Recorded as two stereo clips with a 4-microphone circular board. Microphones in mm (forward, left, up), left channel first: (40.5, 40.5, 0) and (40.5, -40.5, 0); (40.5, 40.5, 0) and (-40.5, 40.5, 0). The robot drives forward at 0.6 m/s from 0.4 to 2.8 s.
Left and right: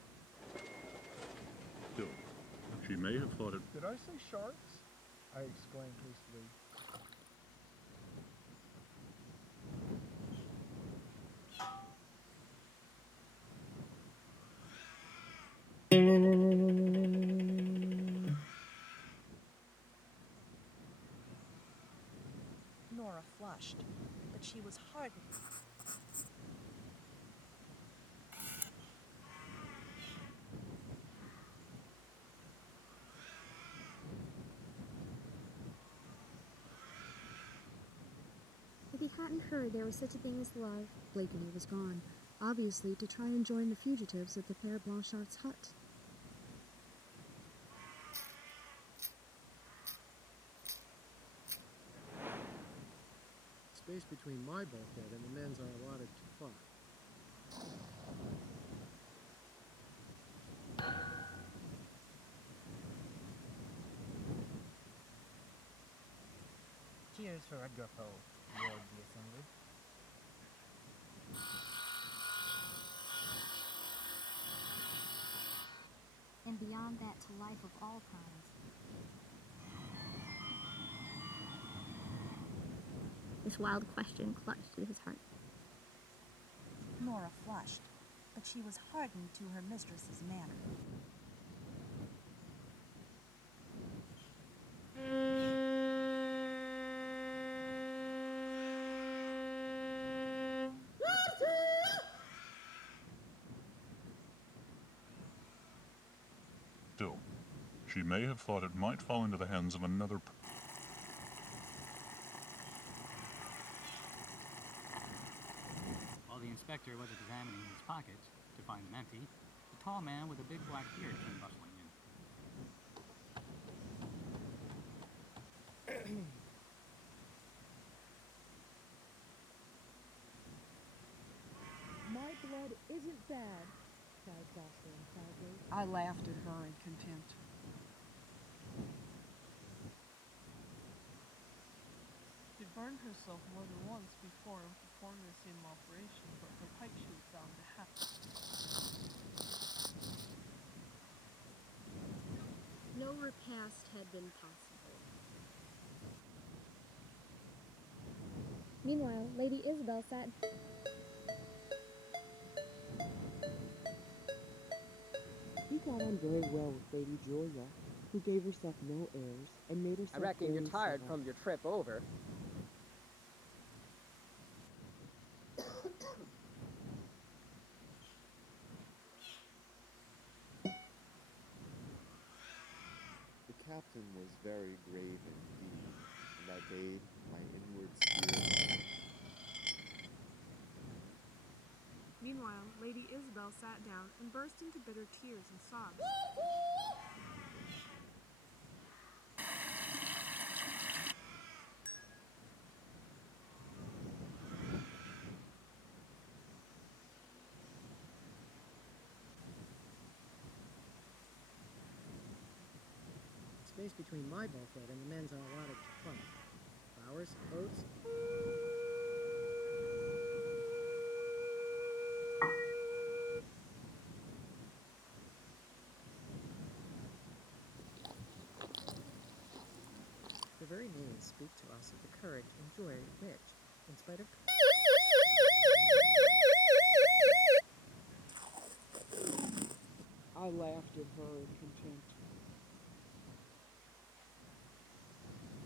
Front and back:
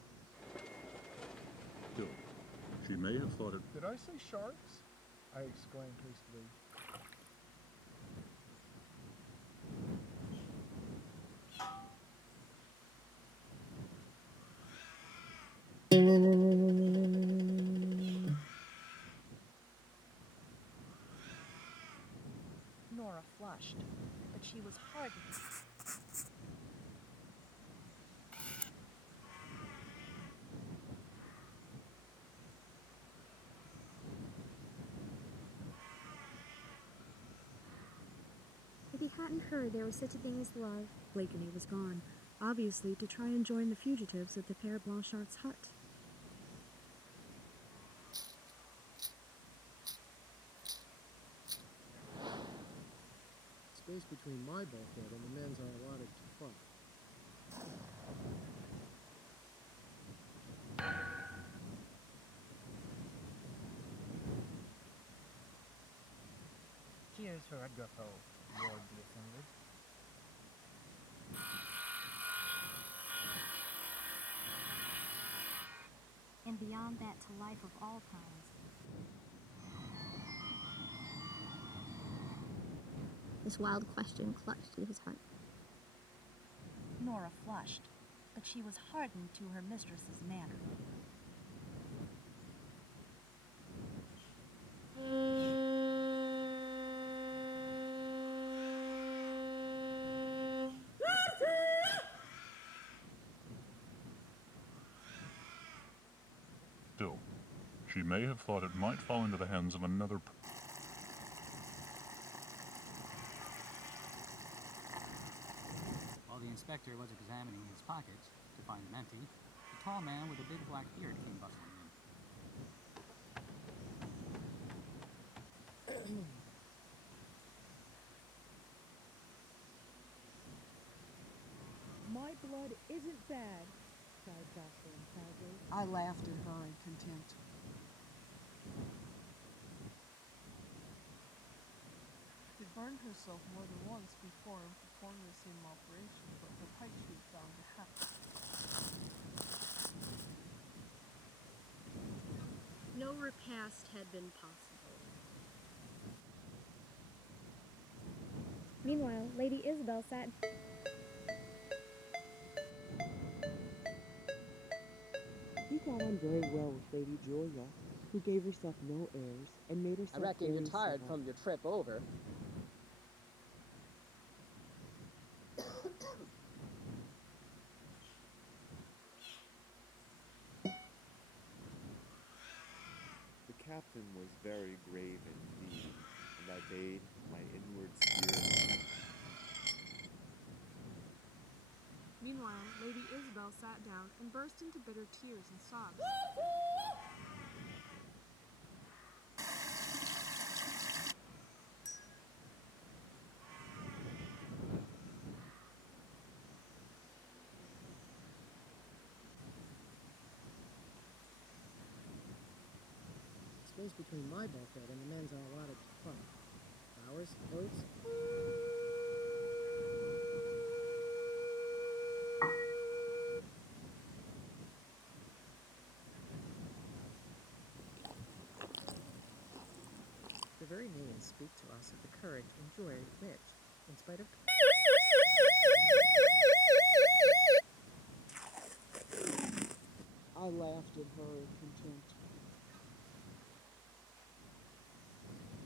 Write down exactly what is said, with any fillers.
Still, she may have thought it... Did I say sharks? I exclaimed hastily. Nora flushed, but she was hardly... If he hadn't heard there was such a thing as love, Blakeney was gone, obviously to try and join the fugitives at the Père Blanchard's hut. Space between my bulkhead and the men's are allotted to far. Cheers for Edgar Poe, roared the assemblage. And beyond that to life of all kinds. This wild question clutched at his heart. Nora flushed, but she was hardened to her mistress's manner. Still, she may have thought it might fall into the hands of another person. The inspector was examining his pockets to find them empty. The tall man with a big black beard came bustling in. My blood isn't bad, cried Jocelyn proudly. I laughed at her in contempt. She burned herself more than once before and performed the same operation, but her pipe she found to happen. No repast had been possible. Meanwhile, Lady Isabel sat... He got on very well with Lady Julia, who gave herself no airs and made herself... I reckon you're tired sad. From your trip over. The captain was very grave indeed, and I bade my inward spirit. Meanwhile, Lady Isabel sat down and burst into bitter tears and sobs. Space between my bulkhead and the men's are allotted to fun. Flowers, boats. The very names speak to us of the courage and joy which, in spite of... I laughed at her in contempt.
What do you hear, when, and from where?
2.0 s a man speaking: 20° left
3.7 s a man speaking: 115° right
6.7 s a splash: 115° right
11.6 s dishes clattering: 45° left
15.9 s a guitar: 160° left
22.9 s a woman speaking: 15° left
25.3 s writing: 90° left
28.3 s a camera shutter: 55° right
38.9 s a woman speaking: 50° left
41.1 s a woman speaking: 120° right
48.1 s a dropped coin: 145° right
51.9 s a whoosh: 155° right
53.8 s a man speaking: straight ahead
57.5 s an explosion: 125° right
60.8 s a thud: 100° left
67.1 s a man speaking: 25° right
68.5 s a zipper: 20° left
71.3 s sawing: 110° left
76.5 s a woman speaking: 125° left
79.5 s a phone ringing: 140° right
83.5 s a woman speaking: 160° right
87.0 s a woman speaking: 115° right
95.0 s a violin: 170° left
101.0 s a scream: 60° left
107.0 s a man speaking: 170° left
110.4 s boiling: 140° left
116.3 s a man speaking: 160° left
123.0 s running footsteps: 100° right; by 125.8 s 95° right
125.9 s throat clearing: 15° left
132.1 s a woman speaking: 125° right
135.7 s a woman speaking: 25° right
142.6 s a woman speaking: 25° left
148.0 s crumpling: 60° right
152.9 s a woman speaking: 100° left
158.8 s a woman speaking: 60° right
160.4 s a ringtone: 100° right
165.7 s a woman speaking: 50° left
170.1 s a man speaking: 160° right
175.6 s a cough: 45° left
180.7 s a guitar: 135° right
183.5 s a man speaking: 55° right
188.0 s a dropped coin: 160° right
192.2 s a woman speaking: 140° left
196.0 s a scream: 115° right
199.4 s a running tap: 150° right
201.8 s a bell: 20° left
213.7 s a man speaking: 10° right
218.0 s a flute: 35° right
222.4 s a piano: 40° left
227.8 s chewing: 125° right
230.6 s a man speaking: 50° left
234.5 s a siren: 65° right; by 237.6 s 45° right
238.3 s tape being pulled: 95° right
240.3 s a woman speaking: 20° left